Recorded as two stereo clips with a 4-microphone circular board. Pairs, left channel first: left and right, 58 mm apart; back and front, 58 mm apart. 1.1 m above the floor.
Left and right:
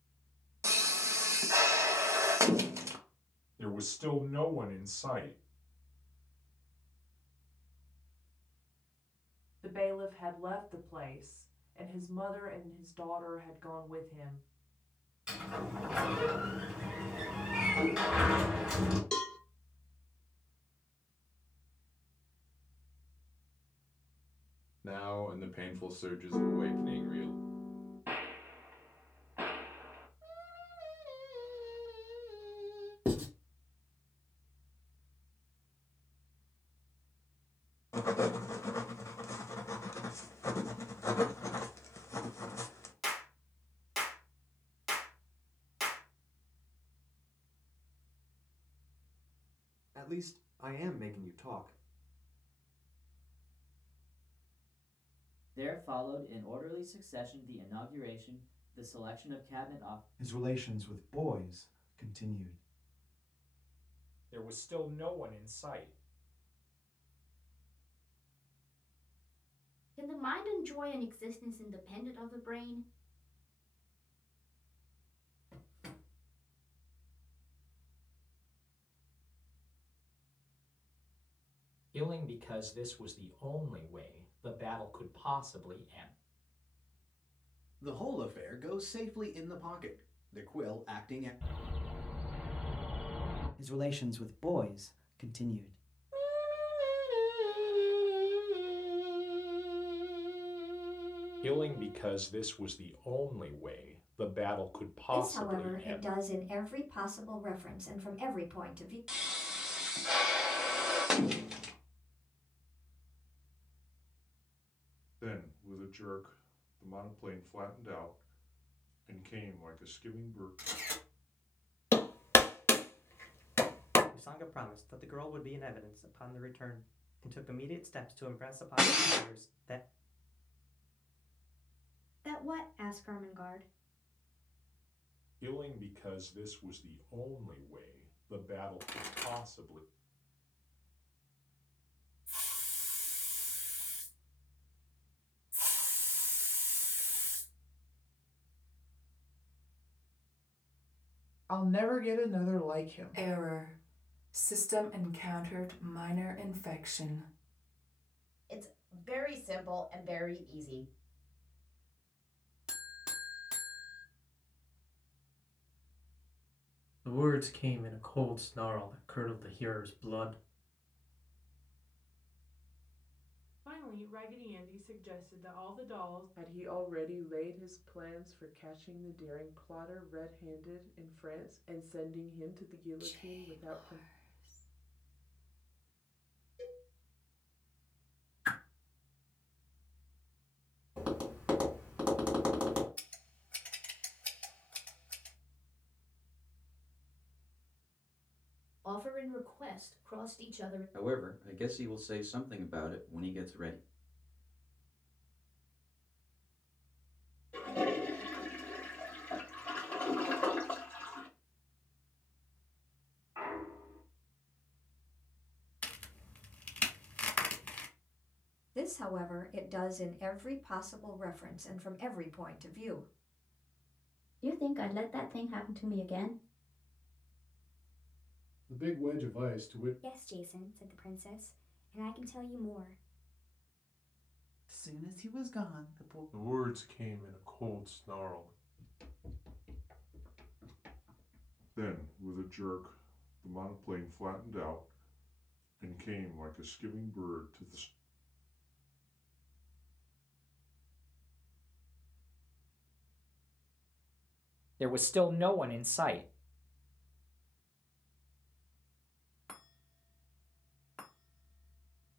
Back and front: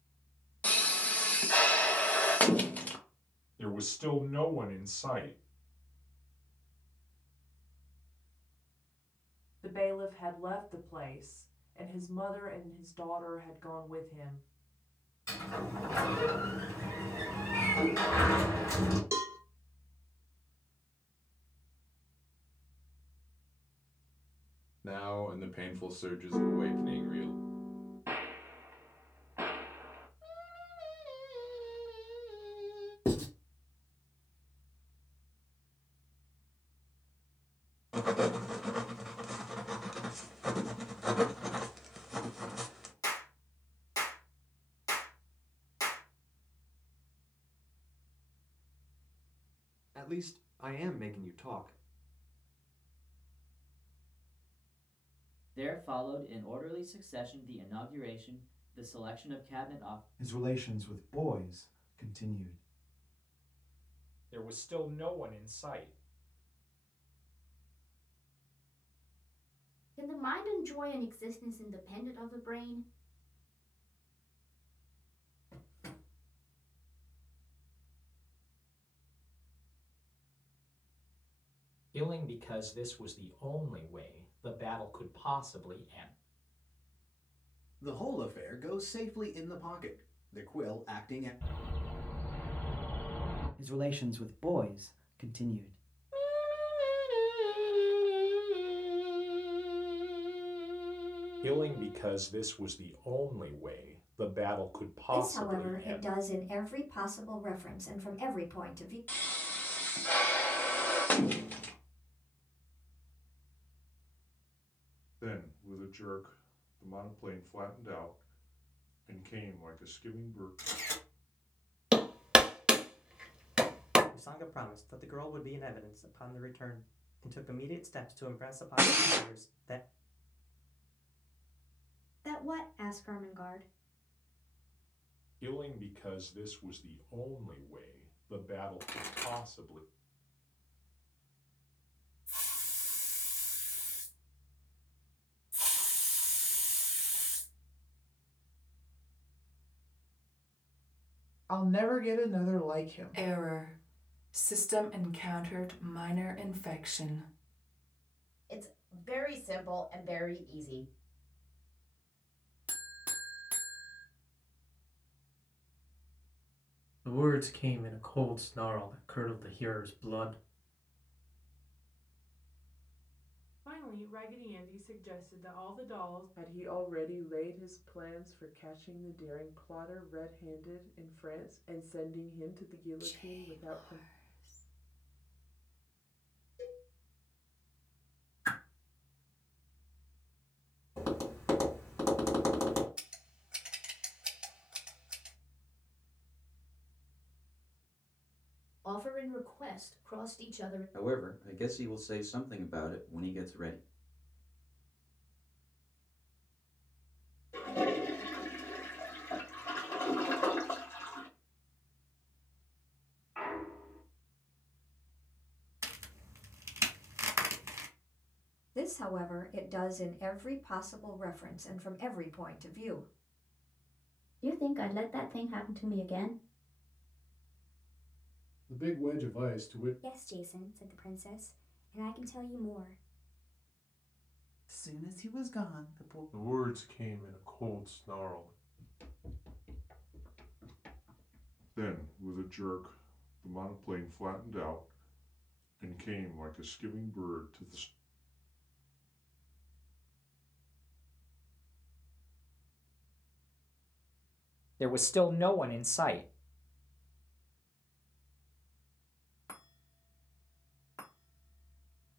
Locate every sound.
0.6 s a pop: 120° right, 0.5 m
3.6 s a man speaking: 105° right, 1.4 m
9.6 s a woman speaking: 160° right, 2 m
15.3 s a sliding door: 165° right, 2 m
19.1 s a cowbell: 10° left, 0.5 m
24.8 s a man speaking: 135° left, 0.6 m
26.3 s a piano: 75° left, 0.6 m
28.1 s a gunshot: 40° right, 0.8 m
30.2 s singing: 105° right, 1.1 m
33.0 s writing: 140° right, 1.4 m
37.9 s writing: 85° left, 0.6 m
43.0 s a clap: 175° right, 1.4 m
50.0 s a man speaking: 75° right, 0.8 m
55.6 s a man speaking: 75° right, 1.2 m
60.2 s a man speaking: 175° left, 1.7 m
64.3 s a man speaking: 60° right, 0.9 m
70.0 s a woman speaking: 160° left, 1.3 m
75.5 s a drawer: 165° right, 1.4 m
81.9 s a man speaking: 165° right, 2 m
87.8 s a man speaking: 160° right, 1.2 m
91.4 s a bird: 160° right, 1.1 m
93.6 s a man speaking: 5° left, 0.5 m
96.1 s singing: 115° right, 0.7 m
101.4 s a man speaking: 20° left, 0.7 m
105.1 s a woman speaking: 155° right, 2 m
109.1 s a pop: 160° right, 0.8 m
115.2 s a man speaking: 170° left, 1.1 m
120.6 s a camera shutter: 145° right, 1.8 m
121.9 s hammering: 70° left, 0.6 m
124.1 s a man speaking: 155° left, 0.8 m
128.8 s a drill: 15° right, 0.9 m
132.2 s a woman speaking: 150° right, 1.2 m
135.4 s a man speaking: 115° right, 1.0 m
138.8 s a pop: 140° left, 1.6 m
142.3 s a hiss: 175° right, 1.2 m
145.5 s a hiss: 80° right, 1.1 m
151.5 s a woman speaking: 140° left, 1.0 m
153.1 s a woman speaking: 80° right, 1.4 m
158.5 s a woman speaking: 160° right, 2 m
162.7 s a buzzer: 25° right, 0.6 m
167.1 s a man speaking: 140° left, 1.6 m
173.7 s a woman speaking: 160° right, 1.7 m
176.4 s a woman speaking: 170° right, 1.1 m
183.0 s whispering: 155° right, 1.6 m
186.6 s a cowbell: 175° right, 1.6 m
188.4 s a whoosh: 160° right, 1.5 m
191.0 s tapping: 155° right, 2 m
193.0 s scissors: 60° left, 0.5 m
198.8 s a woman speaking: 140° right, 1.5 m
200.9 s a man speaking: 150° right, 1.1 m
207.5 s a toilet flushing: 155° left, 1.6 m
213.3 s a clunk: 100° right, 1.1 m
215.8 s a crack: 25° left, 0.9 m
218.8 s a woman speaking: 170° right, 1.4 m
224.4 s a woman speaking: 160° left, 1.6 m
228.7 s a man speaking: 150° right, 1.4 m
230.0 s a woman speaking: 155° left, 0.9 m
234.7 s a woman speaking: 155° right, 1.1 m
236.3 s a man speaking: 165° right, 1.1 m
238.8 s running footsteps: 160° left, 1.5 m; by 242.6 s 90° right, 1.6 m
241.8 s a man speaking: 90° right, 1.7 m
254.8 s a man speaking: 145° right, 0.5 m
259.5 s a chime: 170° left, 1.0 m